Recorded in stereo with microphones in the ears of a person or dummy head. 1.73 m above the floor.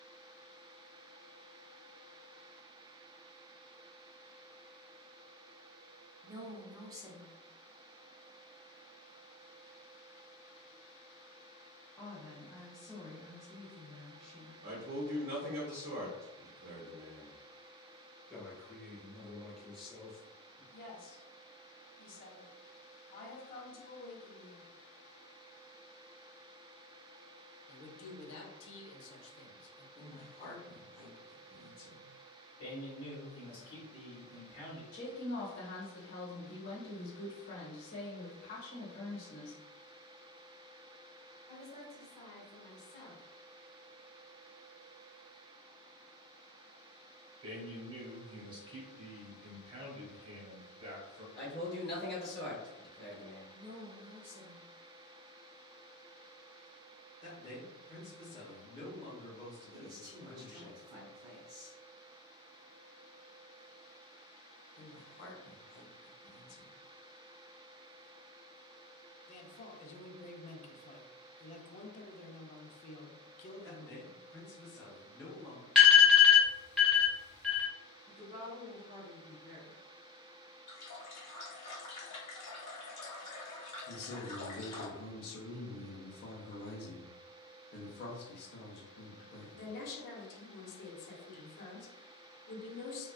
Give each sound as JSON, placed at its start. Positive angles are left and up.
{"t": 6.2, "sound": "a woman speaking", "side_deg": -20, "distance_m": 0.5}
{"t": 12.0, "sound": "a woman speaking", "side_deg": 10, "distance_m": 0.5}
{"t": 14.6, "sound": "a man speaking", "side_deg": -60, "distance_m": 0.7}
{"t": 18.3, "sound": "a man speaking", "side_deg": 5, "distance_m": 0.9}
{"t": 20.7, "sound": "a woman speaking", "side_deg": 40, "distance_m": 0.7}
{"t": 27.7, "sound": "a man speaking", "side_deg": 75, "distance_m": 0.8}
{"t": 29.9, "sound": "a woman speaking", "side_deg": 30, "distance_m": 1.0}
{"t": 32.6, "sound": "a man speaking", "side_deg": 25, "distance_m": 1.3}
{"t": 34.9, "sound": "a woman speaking", "side_deg": 75, "distance_m": 0.9}
{"t": 41.5, "sound": "a woman speaking", "side_deg": 35, "distance_m": 1.2}
{"t": 47.4, "sound": "a man speaking", "side_deg": -35, "distance_m": 1.1}
{"t": 51.4, "sound": "a man speaking", "side_deg": 15, "distance_m": 0.8}
{"t": 53.5, "sound": "a woman speaking", "side_deg": -85, "distance_m": 0.8}
{"t": 57.2, "sound": "a man speaking", "side_deg": 35, "distance_m": 0.9}
{"t": 59.7, "sound": "a man speaking", "side_deg": -25, "distance_m": 1.1}
{"t": 64.8, "sound": "a woman speaking", "side_deg": 70, "distance_m": 0.8}
{"t": 69.3, "sound": "a man speaking", "side_deg": 45, "distance_m": 0.6}
{"t": 73.6, "sound": "a man speaking", "side_deg": 10, "distance_m": 0.7}
{"t": 75.8, "sound": "an alarm", "side_deg": 0, "distance_m": 0.9}
{"t": 78.1, "sound": "a woman speaking", "side_deg": -30, "distance_m": 1.3}
{"t": 80.7, "sound": "a running tap", "side_deg": 40, "distance_m": 1.4}
{"t": 83.9, "sound": "a man speaking", "side_deg": 60, "distance_m": 0.7}
{"t": 89.6, "sound": "a woman speaking", "side_deg": 55, "distance_m": 0.9}